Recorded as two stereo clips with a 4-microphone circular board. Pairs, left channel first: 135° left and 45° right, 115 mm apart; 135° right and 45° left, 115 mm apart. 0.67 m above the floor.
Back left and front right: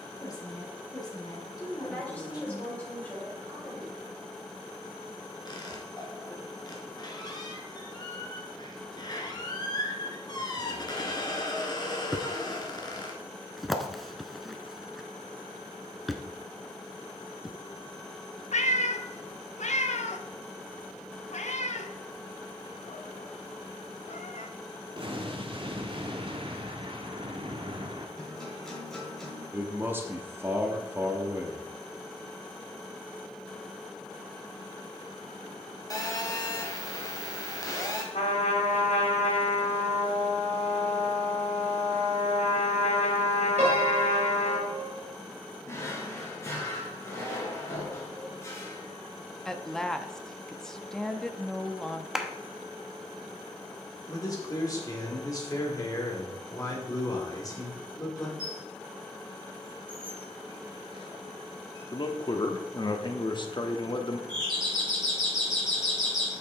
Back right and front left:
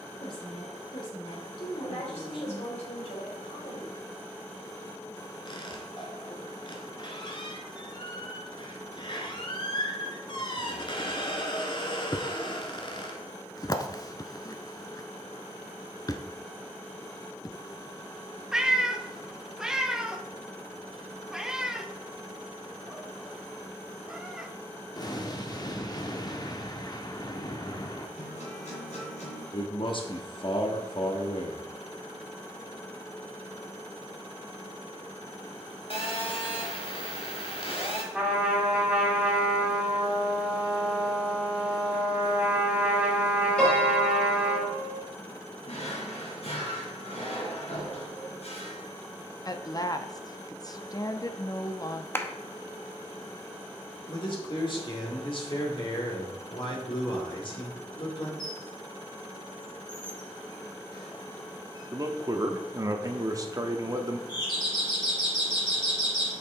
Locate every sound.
0.2 s a woman speaking: 175° right, 2 m
1.8 s a woman speaking: 145° right, 3.5 m
5.5 s a squeak: 175° right, 1.5 m
12.1 s a thud: 135° right, 0.7 m
18.5 s a cat meowing: 130° left, 0.6 m
24.9 s an explosion: 85° right, 0.9 m
28.2 s a guitar: 140° right, 3 m
29.5 s a man speaking: 110° right, 0.9 m
35.9 s a phone buzzing: 165° right, 1.5 m
38.1 s a trumpet: 125° left, 2.5 m
43.6 s a piano: 55° right, 4.5 m
45.6 s a drawer: 160° right, 2.5 m
49.5 s a woman speaking: 145° right, 0.6 m
52.1 s a clap: 125° right, 0.7 m
54.1 s a man speaking: 170° right, 2 m
58.4 s a squeak: 90° right, 2.5 m
61.9 s a man speaking: 95° left, 1.0 m
64.3 s a doorbell: 90° right, 4 m